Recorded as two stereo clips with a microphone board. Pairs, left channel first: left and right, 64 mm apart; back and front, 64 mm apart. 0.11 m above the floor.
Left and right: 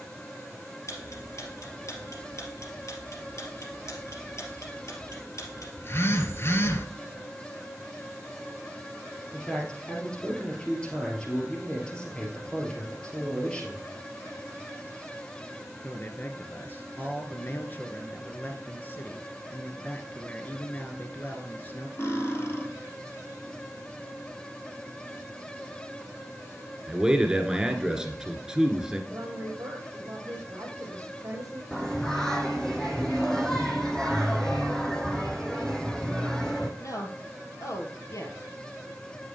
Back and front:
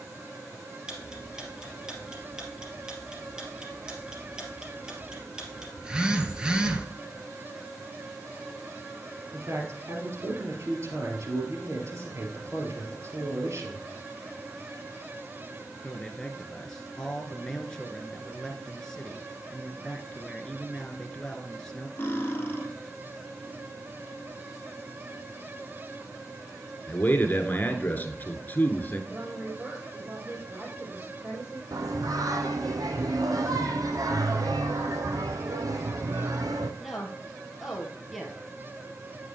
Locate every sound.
0.9 s ticking: 75° left, 2.5 m
5.8 s a phone buzzing: 70° left, 1.1 m
9.3 s a man speaking: 20° left, 2.5 m
15.8 s a man speaking: 110° left, 1.3 m
22.0 s cutlery clinking: 130° left, 1.7 m
26.9 s a man speaking: 160° right, 1.5 m
29.1 s a woman speaking: 50° right, 5 m
31.7 s singing: 10° left, 1.1 m
36.8 s a woman speaking: 90° left, 2.5 m